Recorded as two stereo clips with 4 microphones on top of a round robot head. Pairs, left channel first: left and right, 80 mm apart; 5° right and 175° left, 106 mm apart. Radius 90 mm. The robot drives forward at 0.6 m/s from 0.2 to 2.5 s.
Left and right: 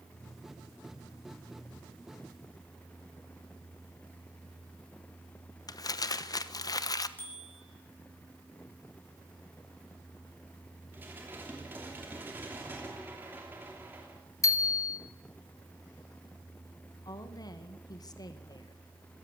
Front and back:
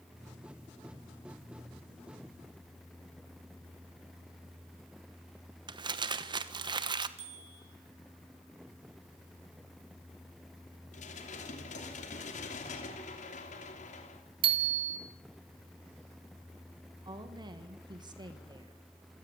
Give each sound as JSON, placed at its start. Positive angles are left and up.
{"t": 5.7, "sound": "crumpling", "azimuth_deg": 130, "distance_m": 1.1}
{"t": 7.2, "sound": "a bicycle bell", "azimuth_deg": 160, "distance_m": 7.0}
{"t": 10.9, "sound": "dishes clattering", "azimuth_deg": -15, "distance_m": 3.0}
{"t": 14.4, "sound": "a bicycle bell", "azimuth_deg": 140, "distance_m": 2.0}
{"t": 17.1, "sound": "a woman speaking", "azimuth_deg": 130, "distance_m": 1.9}